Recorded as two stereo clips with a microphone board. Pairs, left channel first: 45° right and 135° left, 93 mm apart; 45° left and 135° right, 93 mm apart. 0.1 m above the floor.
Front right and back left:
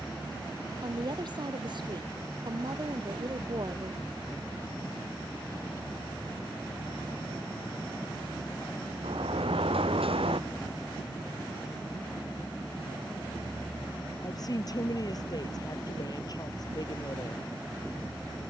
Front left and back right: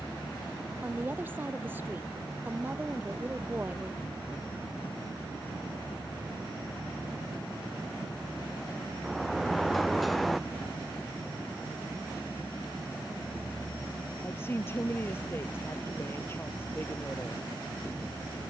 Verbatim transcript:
On the other side of the street, a mother and their little boy were I've seen too many estates hacked away in chunks big and little.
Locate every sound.
0.8 s a woman speaking: 160° left
9.0 s a sliding door: 135° left
14.2 s a woman speaking: 15° right